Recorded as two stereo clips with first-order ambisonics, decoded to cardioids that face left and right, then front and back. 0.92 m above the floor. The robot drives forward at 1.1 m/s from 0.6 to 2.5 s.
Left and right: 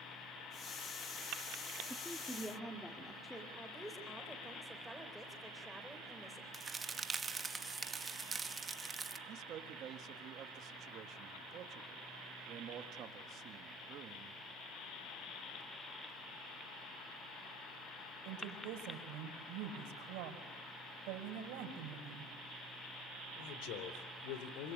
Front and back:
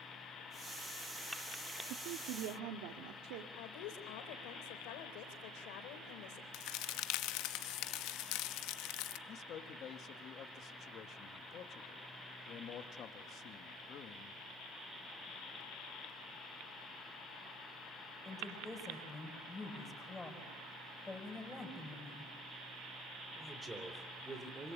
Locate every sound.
1.9 s a woman speaking: 175° right, 1.0 m; by 3.4 s straight behind, 1.7 m
3.5 s a woman speaking: 5° right, 4 m
6.5 s a crack: 20° right, 1.0 m
9.3 s a man speaking: 45° right, 1.5 m
18.2 s a woman speaking: 80° right, 4.5 m
23.4 s a man speaking: 100° left, 3.5 m